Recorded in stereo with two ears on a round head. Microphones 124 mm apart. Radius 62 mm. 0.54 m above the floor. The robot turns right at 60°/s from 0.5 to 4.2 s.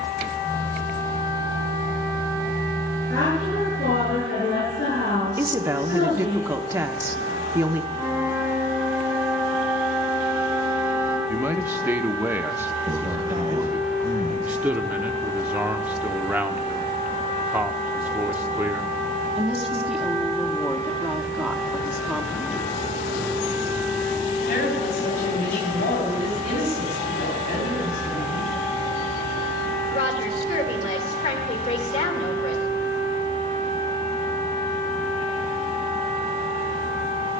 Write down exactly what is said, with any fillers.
After her father had left the house, Isabel had a difficult task. The only... You might have stayed away, I suppose. He stood a minute with his arms still around her, coughed, his voice clear. And this was the only reward that Ralph got for his compliment. Careful such a mean road, his innocence will go further in time. Roger's scurvy legs frankly break down over it.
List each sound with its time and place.
3.1 s a woman speaking: 15° left, 8.5 m; by 6.4 s 80° left, 8.5 m
5.4 s a woman speaking: 20° right (ahead or behind), 0.9 m
7.9 s a flute: 15° right (ahead or behind), 2 m
11.3 s a man speaking: 15° right (ahead or behind), 0.6 m
12.9 s a man speaking: 25° right (ahead or behind), 2.5 m
14.4 s a man speaking: 15° right (ahead or behind), 0.9 m
19.4 s a woman speaking: 5° right (ahead or behind), 0.8 m
24.4 s a woman speaking: 70° left (ahead or behind), 4.5 m
29.9 s a woman speaking: 50° left (ahead or behind), 2 m